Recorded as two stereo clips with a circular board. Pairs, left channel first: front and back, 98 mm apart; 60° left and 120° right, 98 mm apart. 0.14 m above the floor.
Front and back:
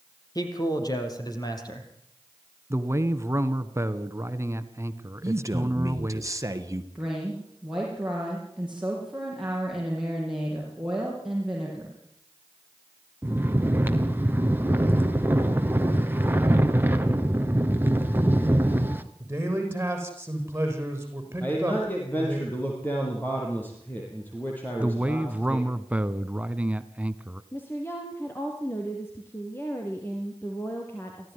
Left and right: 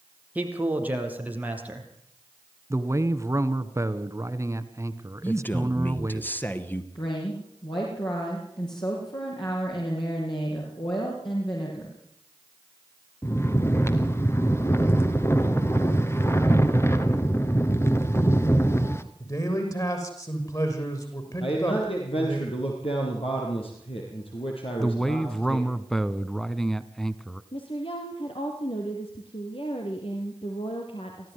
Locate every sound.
0.3 s a man speaking: 45° right, 4.5 m
2.7 s a man speaking: 145° right, 1.5 m
5.2 s a man speaking: 130° left, 2 m
7.0 s a woman speaking: 95° left, 6 m
13.2 s snoring: 115° left, 1.8 m
19.2 s a man speaking: 115° left, 7 m
21.4 s a man speaking: 70° left, 5 m
24.8 s a man speaking: 140° left, 1.0 m
27.5 s a woman speaking: 65° left, 3 m